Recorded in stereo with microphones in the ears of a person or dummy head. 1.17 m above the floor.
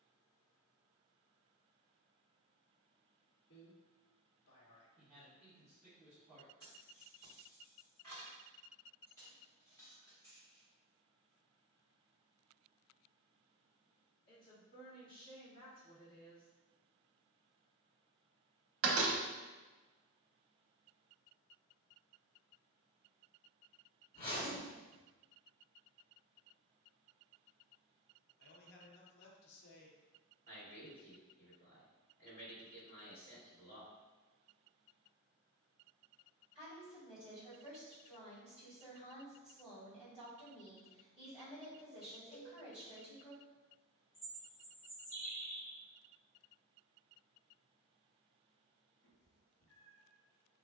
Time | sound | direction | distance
3.5 | a man speaking | 50° left (ahead or behind) | 1.4 m
5.0 | a man speaking | 10° right (ahead or behind) | 1.2 m
6.6 | keys jangling | 25° left (ahead or behind) | 2.0 m
9.1 | a dropped coin | 15° left (ahead or behind) | 0.9 m
14.3 | a woman speaking | 40° left (ahead or behind) | 1.7 m
18.8 | a door slam | 70° right (ahead or behind) | 0.5 m
24.1 | a zipper | 40° left (ahead or behind) | 1.3 m
28.4 | a man speaking | 60° left (ahead or behind) | 0.7 m
30.5 | a man speaking | 50° left (ahead or behind) | 1.8 m
36.5 | a woman speaking | 15° left (ahead or behind) | 1.9 m
42.3 | a cowbell | 35° left (ahead or behind) | 0.7 m
44.1 | a bird | 30° left (ahead or behind) | 1.8 m
49.0 | a cat meowing | 30° left (ahead or behind) | 1.3 m